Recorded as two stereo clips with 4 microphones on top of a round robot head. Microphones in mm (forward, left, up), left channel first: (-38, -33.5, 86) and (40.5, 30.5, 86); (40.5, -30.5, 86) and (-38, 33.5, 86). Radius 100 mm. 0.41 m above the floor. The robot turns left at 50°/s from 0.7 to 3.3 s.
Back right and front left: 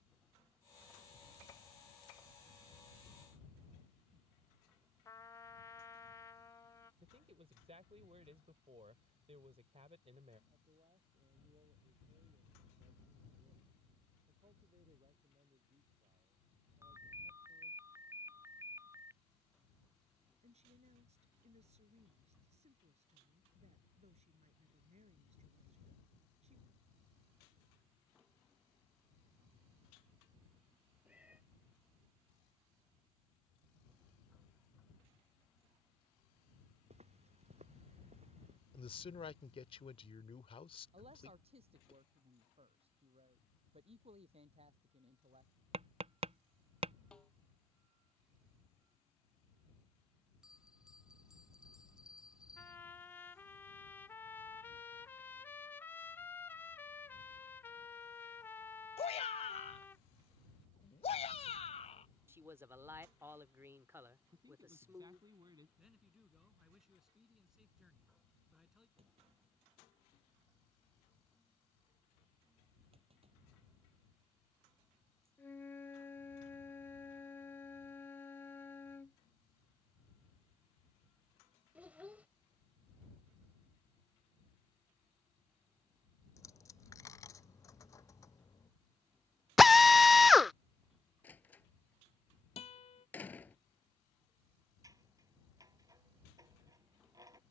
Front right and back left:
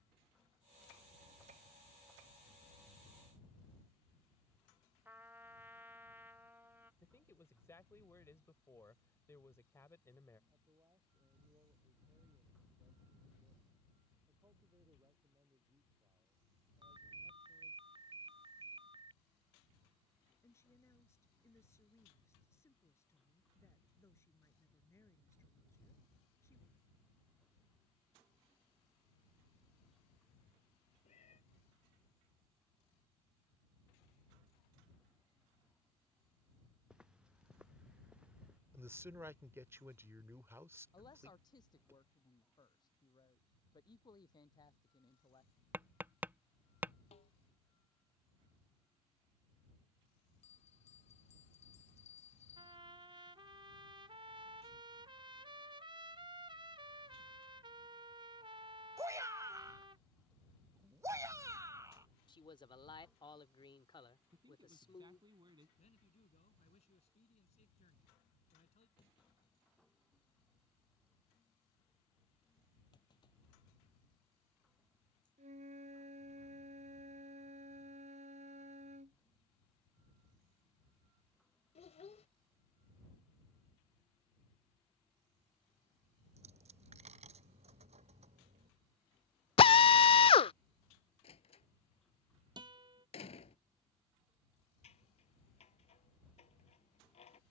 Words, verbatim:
I think it was exactly where it is before. There was a cabot in America. At the last annual Apiarian Convention in Munich, a cultivator recommended wheat flour as an excellent... And she announced in the serenest, simplest tone that, though she might never marry Mister Moser, she... And the sooner I can get you into your new house... A less artistic work than the first, he wrote, but equally fantastic in intellect. She was of a light olive green color, with a smooth... Exactly where it is. Then if you do go, I wish you a speedy and safe journey. But I tell you...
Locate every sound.
5.0 s a trumpet: 165° right
7.0 s a man speaking: 25° left
10.5 s a man speaking: 80° left
16.8 s a ringtone: 105° left
20.4 s a woman speaking: 25° left
31.1 s a cat meowing: 40° right
36.9 s footsteps: 60° left
38.7 s a man speaking: 155° right
40.9 s a woman speaking: 10° left
45.7 s tapping: 70° left
47.1 s a snare drum: 60° right
50.4 s a bell: 45° right
52.6 s a trumpet: 155° left
59.0 s a shout: 160° right
62.3 s a man speaking: 20° right
64.3 s a man speaking: 95° left
65.8 s a man speaking: 45° right
69.0 s a clunk: 10° left
75.4 s a flute: 145° left
81.8 s a child speaking: 40° right
86.4 s a dropped coin: 155° left
89.6 s a drill: 50° right
91.2 s a door slam: 65° right
92.6 s a guitar: 170° right
94.8 s scissors: 20° right